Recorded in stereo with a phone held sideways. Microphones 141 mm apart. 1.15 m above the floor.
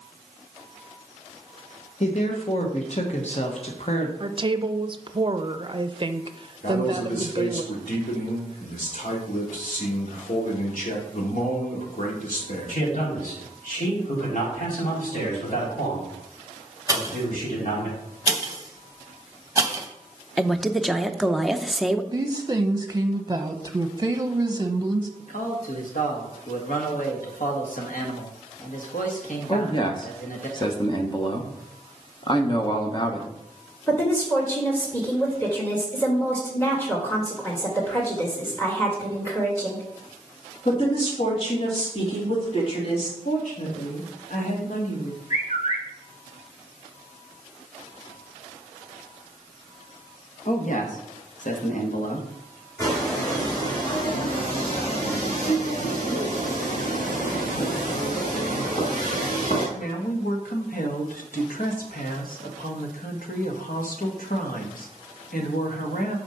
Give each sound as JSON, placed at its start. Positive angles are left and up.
{"t": 2.0, "sound": "a woman speaking", "side_deg": 50, "distance_m": 1.2}
{"t": 4.2, "sound": "a woman speaking", "side_deg": -35, "distance_m": 0.6}
{"t": 6.6, "sound": "a man speaking", "side_deg": 65, "distance_m": 2.0}
{"t": 12.7, "sound": "a man speaking", "side_deg": 75, "distance_m": 3.5}
{"t": 16.9, "sound": "a pop", "side_deg": -25, "distance_m": 1.1}
{"t": 20.4, "sound": "a woman speaking", "side_deg": 0, "distance_m": 0.6}
{"t": 22.1, "sound": "a woman speaking", "side_deg": -25, "distance_m": 0.9}
{"t": 25.2, "sound": "a man speaking", "side_deg": 75, "distance_m": 1.7}
{"t": 29.5, "sound": "a man speaking", "side_deg": 30, "distance_m": 1.1}
{"t": 33.9, "sound": "a woman speaking", "side_deg": 15, "distance_m": 2.0}
{"t": 40.6, "sound": "a woman speaking", "side_deg": 45, "distance_m": 3.0}
{"t": 43.2, "sound": "a woman speaking", "side_deg": 70, "distance_m": 2.0}
{"t": 45.3, "sound": "a bird", "side_deg": 60, "distance_m": 1.8}
{"t": 50.5, "sound": "a man speaking", "side_deg": 65, "distance_m": 1.4}
{"t": 52.8, "sound": "footsteps", "side_deg": 25, "distance_m": 3.0}
{"t": 59.8, "sound": "a woman speaking", "side_deg": 85, "distance_m": 1.4}